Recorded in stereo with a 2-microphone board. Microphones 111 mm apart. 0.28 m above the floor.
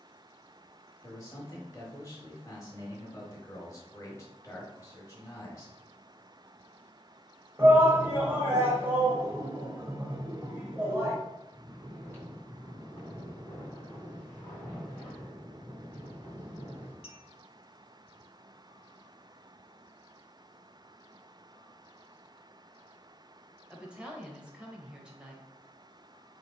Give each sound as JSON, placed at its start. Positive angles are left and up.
{"t": 1.0, "sound": "a man speaking", "side_deg": 30, "distance_m": 1.1}
{"t": 7.6, "sound": "a shout", "side_deg": -20, "distance_m": 0.9}
{"t": 11.5, "sound": "snoring", "side_deg": 25, "distance_m": 2.5}
{"t": 17.0, "sound": "a clink", "side_deg": 60, "distance_m": 1.8}
{"t": 23.7, "sound": "a woman speaking", "side_deg": -10, "distance_m": 0.9}